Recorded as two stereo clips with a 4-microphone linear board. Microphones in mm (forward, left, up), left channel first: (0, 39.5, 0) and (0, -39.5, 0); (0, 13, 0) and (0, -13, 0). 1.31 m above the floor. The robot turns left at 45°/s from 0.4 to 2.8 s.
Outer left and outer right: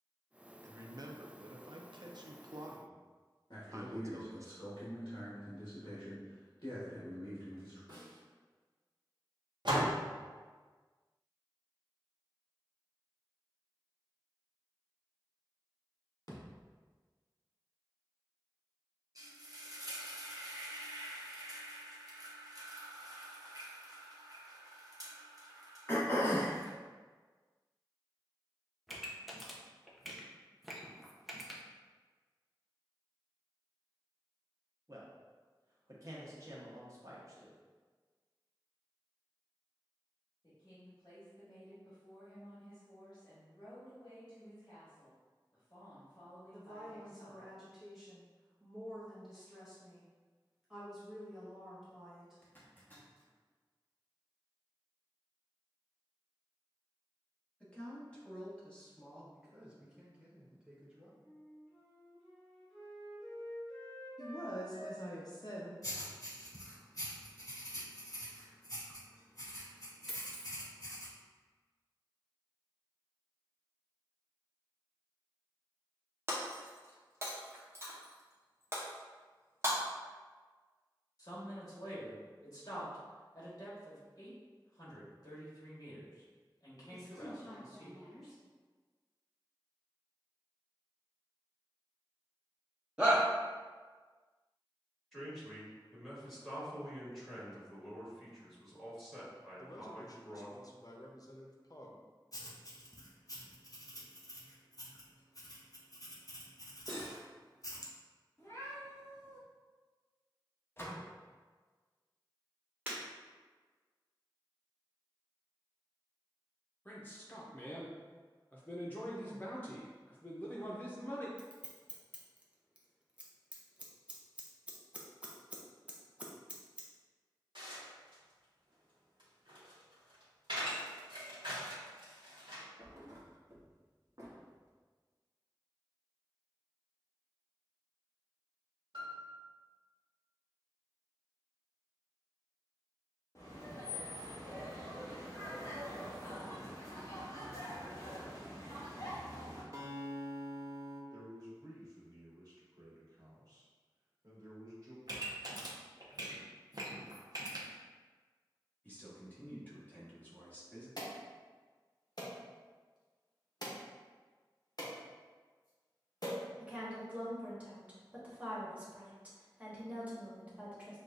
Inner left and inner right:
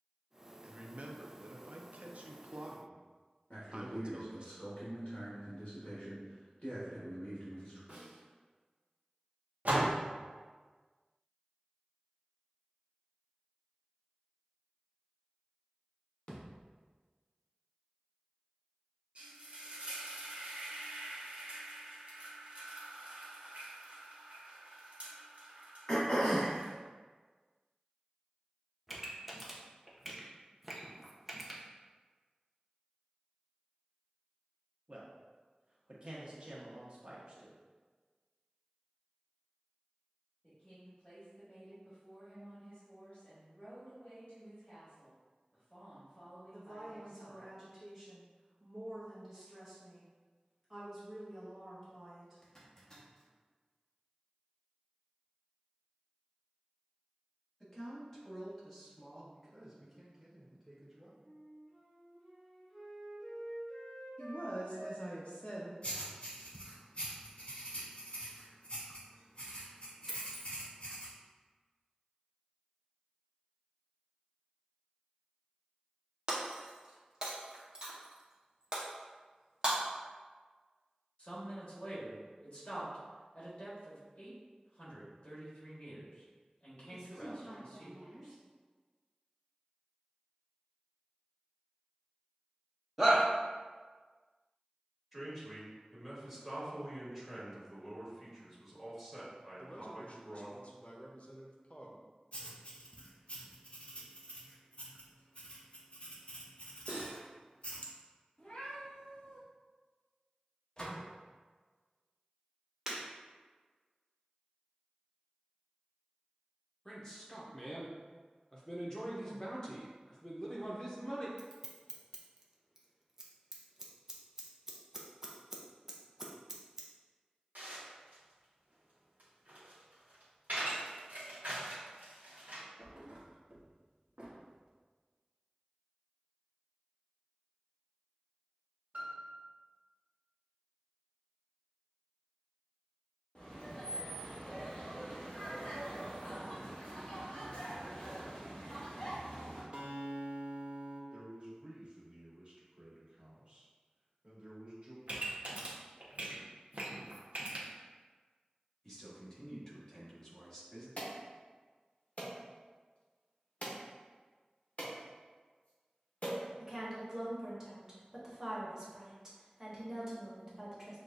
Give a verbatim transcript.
And remember that if I catch you plotting, acting leaders of skulking retirement and dissipation, death had relieved him of his. Well, what can this gem among spiders do? The king placed the maiden before him on his horse and rode away to his castle, the fawn following. The violence of her agitation more than distressed me. I was really alarmed by it. The count twirled his small because we can't get him to take a drug. He was, as I have said, some minutes later, it stopped at a depth of eight hundred thirty-three meters and came to rest on the seafloor. Ah! Strangely, the Mephistophelian trend of the lower features was offset by a topic broad by Representative Pug. Great Scott, man. I've been enjoying his bounty. I've been living on his money. And there was Joe. He still continued to attend to his wife's business. The candle glowed burnt out, but the fire was bright, and he knelt a moment by the trespass.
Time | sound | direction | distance
0.6 | a man speaking | 40° right | 0.5 m
3.5 | a man speaking | 45° left (ahead or behind) | 1.3 m
7.9 | a snare drum | 60° right (ahead or behind) | 1.3 m
9.7 | a door slam | 65° right (ahead or behind) | 0.8 m
16.3 | a thud | 50° left (ahead or behind) | 1.3 m
19.1 | frying | 45° right (ahead or behind) | 1.1 m
25.9 | throat clearing | 30° left (ahead or behind) | 1.1 m
28.9 | a pop | centre (ahead or behind) | 0.6 m
34.9 | a man speaking | 40° right (ahead or behind) | 1.0 m
40.4 | a woman speaking | 45° left (ahead or behind) | 1.5 m
46.5 | a woman speaking | 5° right (ahead or behind) | 1.6 m
52.4 | a zipper | 20° left (ahead or behind) | 0.9 m
57.6 | a woman speaking | 10° left (ahead or behind) | 1.5 m
59.3 | a man speaking | 10° right (ahead or behind) | 0.9 m
61.2 | a flute | 5° left (ahead or behind) | 1.3 m
64.2 | a woman speaking | 50° left (ahead or behind) | 0.5 m
65.8 | writing | 45° left (ahead or behind) | 1.2 m
70.1 | a dropped coin | 5° left (ahead or behind) | 0.9 m
76.3 | breaking glass | 30° right (ahead or behind) | 0.8 m
81.2 | a man speaking | 45° left (ahead or behind) | 1.5 m
86.9 | a woman speaking | 5° right (ahead or behind) | 0.9 m
93.0 | a shout | 15° right (ahead or behind) | 0.5 m
95.1 | a man speaking | centre (ahead or behind) | 1.7 m
99.6 | a man speaking | 50° left (ahead or behind) | 0.6 m
102.3 | writing | 45° left (ahead or behind) | 0.7 m
106.9 | cutlery clinking | 75° right (ahead or behind) | 1.3 m
108.4 | a cat meowing | 35° left (ahead or behind) | 1.0 m
110.8 | a door slam | 30° left (ahead or behind) | 0.8 m
112.9 | breaking glass | 20° right (ahead or behind) | 1.3 m
116.8 | a man speaking | 20° left (ahead or behind) | 0.5 m
121.4 | scissors | 15° right (ahead or behind) | 0.6 m
127.5 | dishes clattering | 75° right (ahead or behind) | 1.1 m
132.8 | a thud | 40° right (ahead or behind) | 0.9 m
138.9 | a piano | 70° right (ahead or behind) | 1.4 m
143.3 | laughter | 40° left (ahead or behind) | 0.9 m
149.7 | a guitar | 40° right (ahead or behind) | 0.8 m
151.1 | a man speaking | 45° right (ahead or behind) | 1.3 m
155.1 | a pop | 50° right (ahead or behind) | 0.7 m
158.8 | a man speaking | 20° left (ahead or behind) | 1.4 m
161.0 | an alarm | 50° left (ahead or behind) | 1.0 m
166.6 | a woman speaking | 20° right (ahead or behind) | 1.3 m